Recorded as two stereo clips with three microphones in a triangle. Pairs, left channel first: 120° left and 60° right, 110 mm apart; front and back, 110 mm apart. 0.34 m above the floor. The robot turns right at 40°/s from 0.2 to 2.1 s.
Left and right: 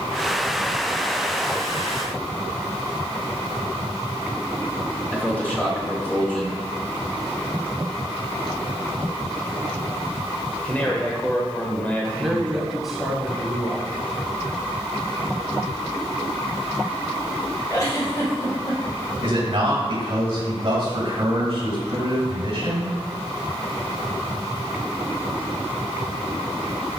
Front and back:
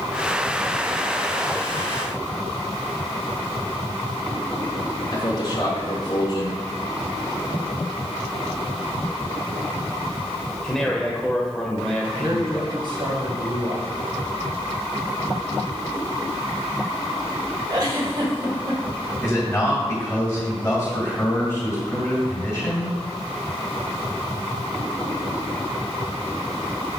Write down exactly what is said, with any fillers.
I felt a shock of revulsion. Canary, I chloroform the man. Canary, that could start with a blue eye. Is it not because he thus returns to his primitive condition?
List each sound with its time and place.
5.1 s a man speaking: 45° left, 2.5 m
10.6 s a man speaking: 75° left, 1.0 m
12.2 s a man speaking: 145° right, 1.6 m
17.7 s a giggle: 155° left, 1.7 m
19.2 s a man speaking: 70° right, 2 m